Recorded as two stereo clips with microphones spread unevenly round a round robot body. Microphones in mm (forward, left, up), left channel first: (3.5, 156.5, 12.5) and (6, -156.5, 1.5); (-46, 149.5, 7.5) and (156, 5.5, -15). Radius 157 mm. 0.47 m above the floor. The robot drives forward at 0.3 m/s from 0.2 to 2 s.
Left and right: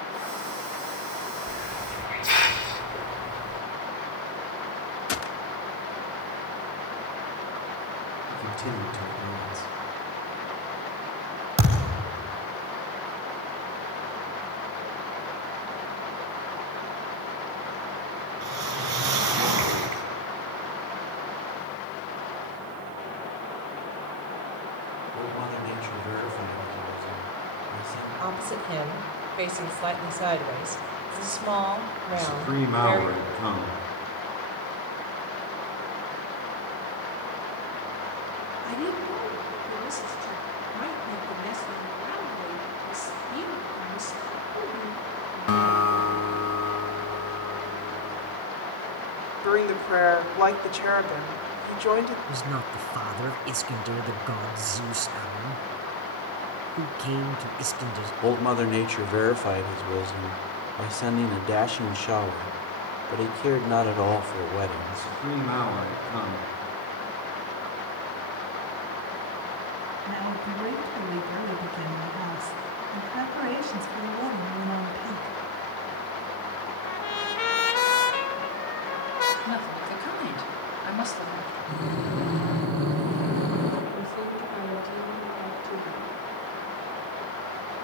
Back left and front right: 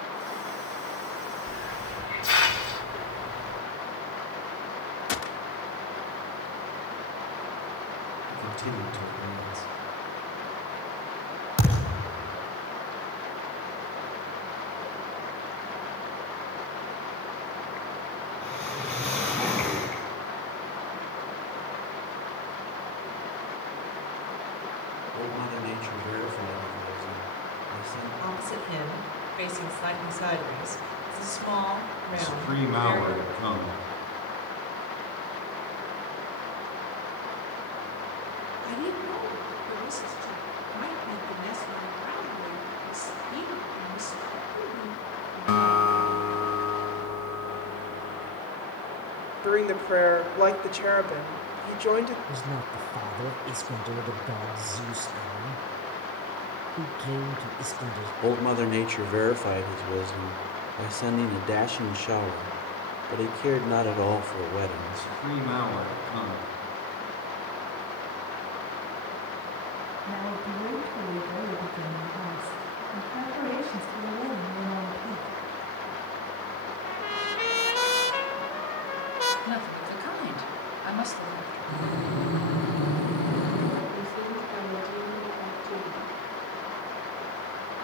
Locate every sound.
1.5 s a hiss: 145° left, 1.6 m; by 3.6 s 150° left, 1.7 m
5.1 s a gunshot: 125° left, 0.6 m
8.3 s a man speaking: 135° left, 6 m
11.6 s a thud: 160° right, 5.5 m
18.4 s a whoosh: 130° right, 4.5 m
25.1 s a man speaking: 90° left, 5.5 m
28.2 s a woman speaking: 160° right, 2.5 m
32.1 s a man speaking: 170° left, 4 m
38.6 s a woman speaking: 130° left, 7 m
45.5 s a guitar: 135° left, 1.1 m
49.4 s a woman speaking: 90° left, 1.5 m
52.3 s a man speaking: 100° right, 0.9 m
58.2 s a man speaking: 100° left, 1.3 m
64.9 s a man speaking: 175° left, 4.5 m
70.1 s a woman speaking: 140° right, 3.5 m
76.8 s a trumpet: 80° left, 2 m
79.5 s a woman speaking: 130° left, 3 m
81.7 s breathing: 170° right, 3 m
83.9 s a woman speaking: 90° left, 6.5 m